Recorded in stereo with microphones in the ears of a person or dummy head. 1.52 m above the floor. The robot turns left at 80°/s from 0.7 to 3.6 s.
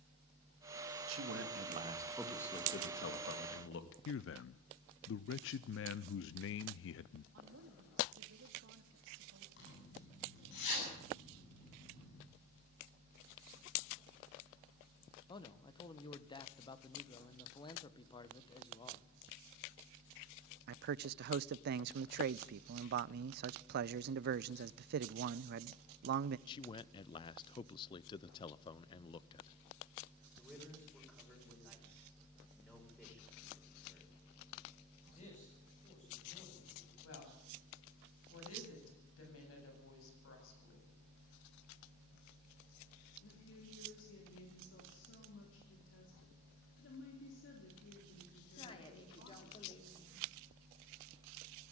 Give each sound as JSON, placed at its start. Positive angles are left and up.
{"t": 1.1, "sound": "a man speaking", "azimuth_deg": -85, "distance_m": 2.0}
{"t": 4.0, "sound": "a man speaking", "side_deg": 60, "distance_m": 0.6}
{"t": 7.3, "sound": "a woman speaking", "side_deg": -75, "distance_m": 2.5}
{"t": 9.6, "sound": "a zipper", "side_deg": 65, "distance_m": 10.0}
{"t": 15.3, "sound": "a man speaking", "side_deg": 20, "distance_m": 1.5}
{"t": 20.7, "sound": "a man speaking", "side_deg": -55, "distance_m": 0.5}
{"t": 26.5, "sound": "a man speaking", "side_deg": 25, "distance_m": 0.7}
{"t": 30.4, "sound": "a man speaking", "side_deg": 5, "distance_m": 6.0}
{"t": 35.1, "sound": "a man speaking", "side_deg": 40, "distance_m": 7.5}
{"t": 37.0, "sound": "a woman speaking", "side_deg": 85, "distance_m": 8.0}
{"t": 43.2, "sound": "a woman speaking", "side_deg": 75, "distance_m": 4.0}
{"t": 48.6, "sound": "a woman speaking", "side_deg": 30, "distance_m": 4.5}